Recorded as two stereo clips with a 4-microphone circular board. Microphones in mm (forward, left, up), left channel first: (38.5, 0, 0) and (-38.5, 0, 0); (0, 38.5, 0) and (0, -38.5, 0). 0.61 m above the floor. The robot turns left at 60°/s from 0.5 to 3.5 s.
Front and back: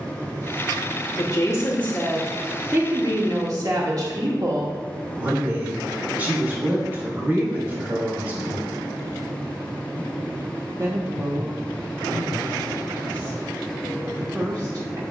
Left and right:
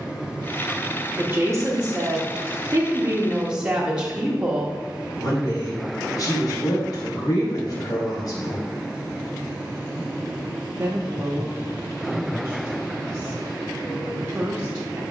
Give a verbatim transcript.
But Jason said, they can be no savage people. One day, she was whipped for grieving for her husband. Then it told. First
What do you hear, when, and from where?
1.2 s a woman speaking: 25° right, 1.6 m; by 4.7 s 165° right, 1.6 m
5.2 s a woman speaking: 115° left, 2.5 m
10.7 s a woman speaking: 145° right, 1.0 m